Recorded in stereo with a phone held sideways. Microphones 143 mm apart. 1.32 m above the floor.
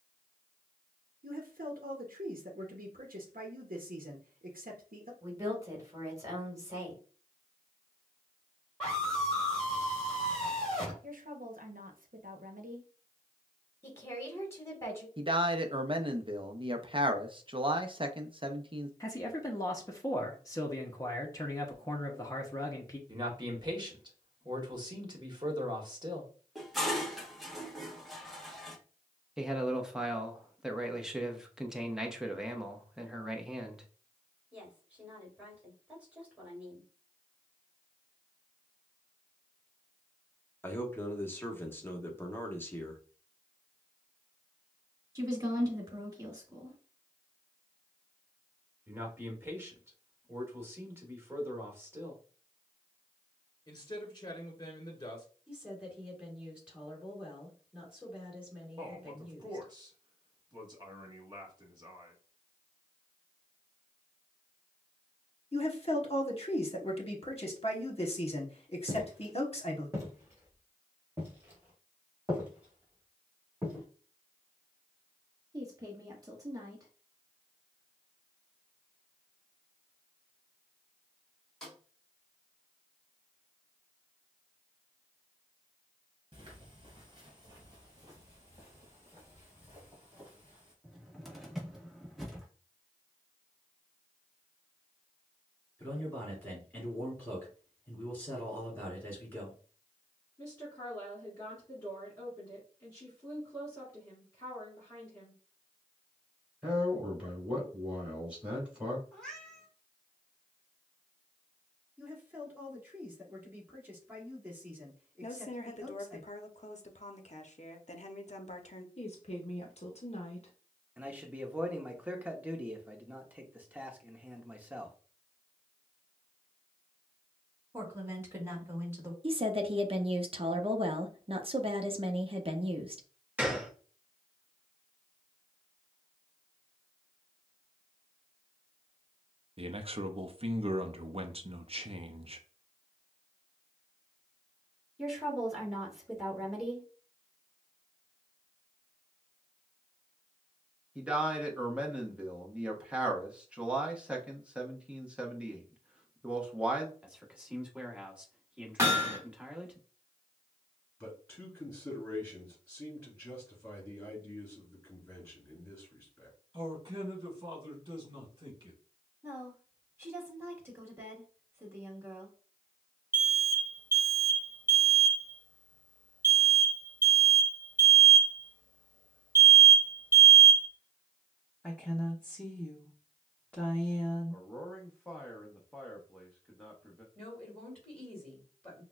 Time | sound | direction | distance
1.2 | a man speaking | 85° right | 0.8 m
5.2 | a woman speaking | 20° right (ahead or behind) | 1.8 m
8.8 | a scream | 5° left (ahead or behind) | 2.5 m
11.0 | a woman speaking | 70° right (ahead or behind) | 0.9 m
13.8 | a woman speaking | 20° left (ahead or behind) | 1.6 m
15.2 | a man speaking | 35° right (ahead or behind) | 0.6 m
19.0 | a man speaking | 25° left (ahead or behind) | 0.7 m
23.1 | a man speaking | 35° right (ahead or behind) | 1.3 m
26.6 | dishes clattering | centre (ahead or behind) | 1.0 m
29.4 | a man speaking | 5° right (ahead or behind) | 0.8 m
34.5 | a woman speaking | 10° right (ahead or behind) | 2 m
40.6 | a man speaking | 15° left (ahead or behind) | 0.9 m
45.1 | a woman speaking | 25° right (ahead or behind) | 2 m
48.9 | a man speaking | 15° right (ahead or behind) | 1.3 m
53.7 | a man speaking | 30° left (ahead or behind) | 1.6 m
55.5 | a woman speaking | 5° right (ahead or behind) | 2.5 m
58.8 | a man speaking | 30° right (ahead or behind) | 1.5 m
65.5 | a man speaking | 45° left (ahead or behind) | 1.0 m
68.9 | footsteps | 25° right (ahead or behind) | 1.4 m
75.5 | a woman speaking | 25° right (ahead or behind) | 0.7 m
81.6 | a snare drum | 5° left (ahead or behind) | 2 m
86.3 | footsteps | 35° right (ahead or behind) | 1.5 m
90.8 | a cupboard door | centre (ahead or behind) | 1.1 m
95.8 | a man speaking | 15° left (ahead or behind) | 3 m
100.4 | a woman speaking | 10° left (ahead or behind) | 3 m
106.6 | a man speaking | 10° right (ahead or behind) | 2.5 m
109.1 | a cat meowing | 5° left (ahead or behind) | 1.5 m
112.0 | a man speaking | 15° right (ahead or behind) | 1.5 m
115.2 | a woman speaking | 55° left (ahead or behind) | 0.7 m
119.0 | a woman speaking | 50° left (ahead or behind) | 0.7 m
121.0 | a man speaking | 15° right (ahead or behind) | 0.9 m
127.7 | a woman speaking | 15° right (ahead or behind) | 1.7 m
129.2 | a woman speaking | 40° right (ahead or behind) | 0.6 m
133.4 | a gunshot | 10° right (ahead or behind) | 1.0 m
139.6 | a man speaking | 45° right (ahead or behind) | 0.6 m
145.0 | a woman speaking | 5° right (ahead or behind) | 1.8 m
150.9 | a man speaking | 10° right (ahead or behind) | 0.9 m
157.0 | a man speaking | 10° right (ahead or behind) | 1.2 m
158.8 | hammering | 20° right (ahead or behind) | 2 m
161.0 | a man speaking | 15° left (ahead or behind) | 3 m
166.5 | a man speaking | 30° right (ahead or behind) | 1.9 m
169.2 | a woman speaking | 15° right (ahead or behind) | 1.5 m
173.1 | an alarm | 20° right (ahead or behind) | 1.0 m
181.6 | a woman speaking | 10° left (ahead or behind) | 1.0 m
184.3 | a man speaking | 5° left (ahead or behind) | 0.8 m
187.2 | a woman speaking | 10° left (ahead or behind) | 1.9 m